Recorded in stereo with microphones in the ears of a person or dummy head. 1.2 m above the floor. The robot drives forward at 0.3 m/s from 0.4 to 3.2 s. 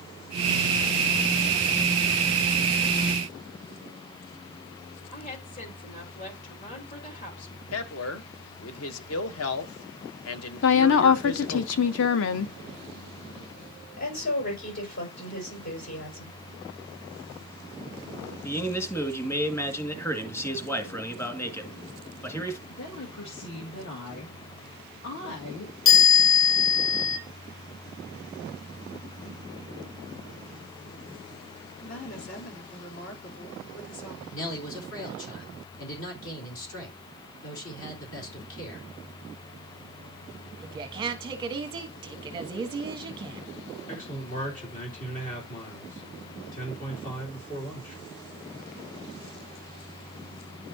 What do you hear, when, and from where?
5.1 s a woman speaking: 50° left (ahead or behind), 3 m
7.7 s a man speaking: 85° left, 1.1 m
10.6 s a woman speaking: 65° left (ahead or behind), 0.6 m
14.0 s a woman speaking: 55° left (ahead or behind), 5 m
18.4 s a man speaking: 20° left (ahead or behind), 1.8 m
22.7 s a woman speaking: 80° left, 2.0 m
25.9 s a chime: 80° left, 5 m
31.8 s a woman speaking: 80° left, 3.5 m
34.3 s a man speaking: 75° left (ahead or behind), 3.5 m
40.6 s a woman speaking: 25° right (ahead or behind), 1.2 m
43.9 s a man speaking: 45° left (ahead or behind), 3 m